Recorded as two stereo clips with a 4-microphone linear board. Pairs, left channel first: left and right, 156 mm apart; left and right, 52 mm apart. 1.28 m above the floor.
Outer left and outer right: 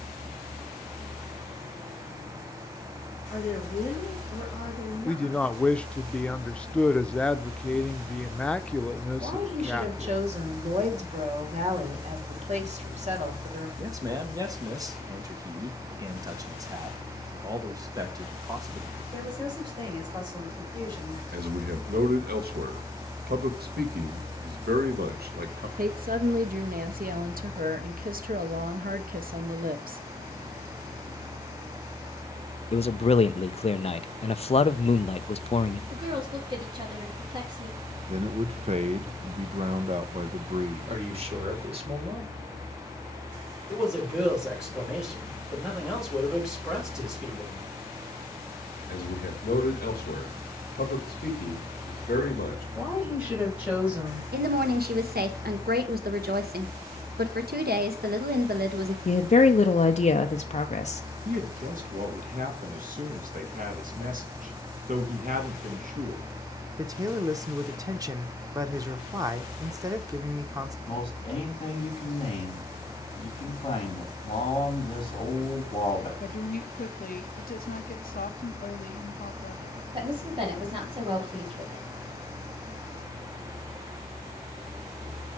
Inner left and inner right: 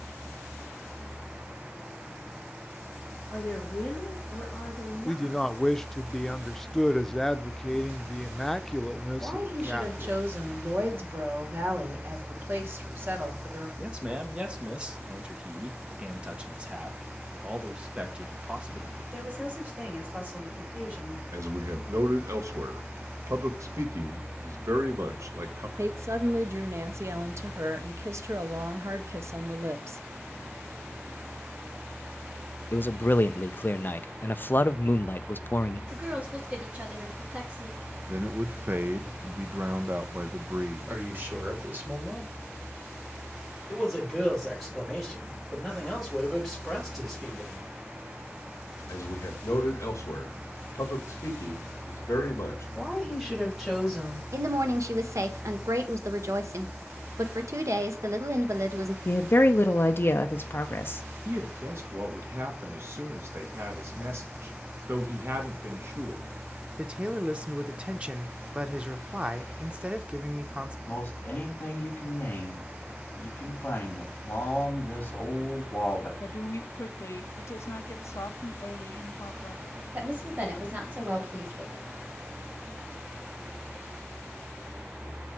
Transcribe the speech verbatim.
Are there really, or are there not? We do not wish to be understood as advocating the immaculateness Why of you should have Catholic. chosen Lloydsboro Valley as the place to settle for the record. Yes, ma'am, yes, miss, answered he, again touching his hat. With all the respect he could possibly give. There was no such thing as hustle and confusion. As we have noted elsewhere, public speaking is very much like puppet. Kate suddenly drew Nancy Ellen to her and kissed her a long, hard kiss on the lips. It was a brilliantly clear night, and a flood of moonlight was pouring. The girls looked at each other in perplexity. Then it would fade and be drowned out by the breeze. Are you sure of this, Manuel? It was a girl's exclamation, but nothing else would have expressed his feeling. As we have noted elsewhere, public speaking is very much why he should have chosen. In the morning she was safe, and great was the rejoicing. But for two days the little invalid was... He had very little idea of his progress. He had guessed what would happen as soon as they had his message, though he hadn't been sure. The tailor listened with attention, but his reply, instead of giving me constant... Most anything you can name, you can find it on this old wallet. But bring it quickly. It does not get soft and oily in hot weather. But Missus Bennet was not so well pleased with it.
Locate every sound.
3.3 s a woman speaking: 15° left (ahead or behind), 2 m
5.0 s a man speaking: 5° left (ahead or behind), 0.5 m
9.2 s a woman speaking: 40° right (ahead or behind), 2 m
13.8 s a man speaking: 20° right (ahead or behind), 1.6 m
19.1 s a woman speaking: 25° right (ahead or behind), 4 m
21.3 s a man speaking: 70° right (ahead or behind), 1.3 m
25.8 s a woman speaking: 60° right (ahead or behind), 0.9 m
32.7 s a man speaking: 40° left (ahead or behind), 0.5 m
35.9 s a woman speaking: 25° right (ahead or behind), 2.5 m
38.1 s a man speaking: 40° right (ahead or behind), 0.8 m
40.9 s a man speaking: 35° right (ahead or behind), 2.5 m
43.7 s a man speaking: 5° right (ahead or behind), 5 m
48.9 s a man speaking: 75° left (ahead or behind), 2 m
52.8 s a woman speaking: 10° right (ahead or behind), 5 m
54.3 s a woman speaking: 70° right (ahead or behind), 1.2 m
59.0 s a woman speaking: 45° left (ahead or behind), 0.6 m
61.2 s a man speaking: 55° right (ahead or behind), 2 m
66.8 s a man speaking: 20° right (ahead or behind), 0.6 m
70.9 s a man speaking: 30° left (ahead or behind), 3.5 m
76.2 s a woman speaking: 60° left (ahead or behind), 1.0 m
79.9 s a woman speaking: 30° right (ahead or behind), 3.5 m